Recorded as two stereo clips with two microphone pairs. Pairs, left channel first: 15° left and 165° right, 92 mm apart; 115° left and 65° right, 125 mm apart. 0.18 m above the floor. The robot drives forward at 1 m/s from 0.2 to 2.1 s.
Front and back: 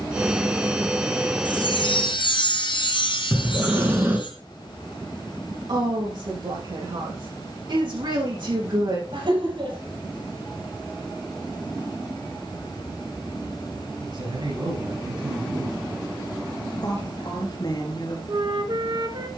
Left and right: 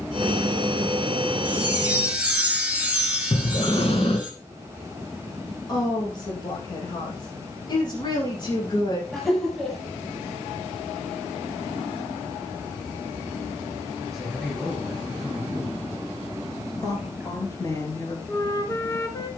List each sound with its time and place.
1.4 s a chime: 15° left, 4 m
3.3 s breathing: 145° left, 2.5 m
5.7 s a woman speaking: 170° left, 7.5 m
9.1 s laughter: 155° right, 5 m
14.0 s a man speaking: 150° right, 4 m
16.8 s a woman speaking: 55° left, 3.5 m
18.3 s a flute: 175° left, 1.1 m